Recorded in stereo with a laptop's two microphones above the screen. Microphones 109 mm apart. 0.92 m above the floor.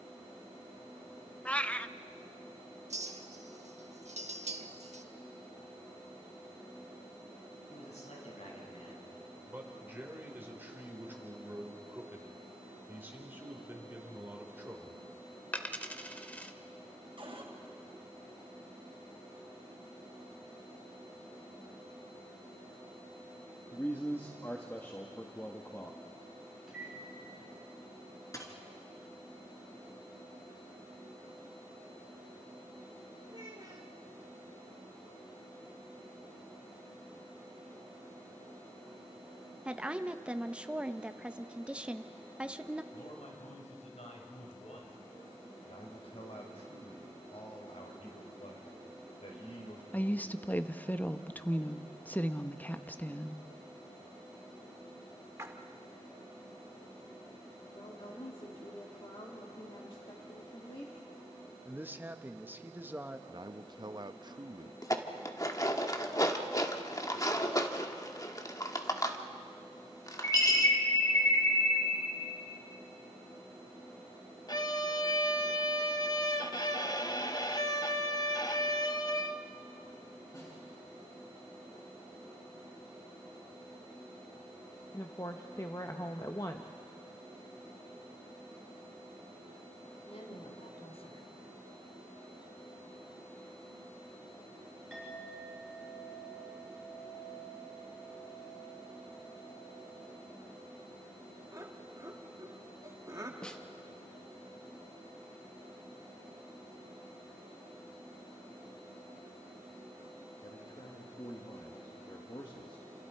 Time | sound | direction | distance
1.4 | a cat meowing | 10° left (ahead or behind) | 0.6 m
2.9 | a clink | 85° right | 1.1 m
7.7 | a man speaking | 90° left | 6 m
9.5 | a man speaking | 20° right (ahead or behind) | 4 m
15.5 | a dropped coin | 15° left (ahead or behind) | 0.8 m
17.2 | a cupboard door | 55° right (ahead or behind) | 3 m
23.7 | a man speaking | 20° left (ahead or behind) | 1.5 m
26.7 | a microwave | 5° right (ahead or behind) | 8 m
28.3 | a dropped coin | 30° left (ahead or behind) | 2.5 m
33.3 | a child speaking | 45° right (ahead or behind) | 1.8 m
39.6 | a woman speaking | 10° right (ahead or behind) | 1.0 m
42.9 | a man speaking | 70° left (ahead or behind) | 4 m
45.6 | a man speaking | 60° left (ahead or behind) | 4.5 m
49.9 | a woman speaking | 15° left (ahead or behind) | 0.8 m
55.4 | a splash | 25° right (ahead or behind) | 1.2 m
57.7 | a woman speaking | 45° left (ahead or behind) | 1.6 m
61.6 | a man speaking | 20° right (ahead or behind) | 1.2 m
63.3 | a man speaking | 40° right (ahead or behind) | 0.8 m
64.8 | dishes clattering | 30° left (ahead or behind) | 1.5 m
70.2 | an alarm | 25° left (ahead or behind) | 5 m
74.5 | a violin | 40° left (ahead or behind) | 1.0 m
80.3 | a snare drum | 30° left (ahead or behind) | 7.5 m
84.9 | a woman speaking | 30° left (ahead or behind) | 0.7 m
90.0 | a woman speaking | 65° left (ahead or behind) | 3.5 m
94.9 | a clink | centre (ahead or behind) | 9 m
101.5 | laughter | 30° right (ahead or behind) | 1.9 m
103.4 | a snare drum | 10° left (ahead or behind) | 1.5 m
110.4 | a man speaking | 40° left (ahead or behind) | 1.3 m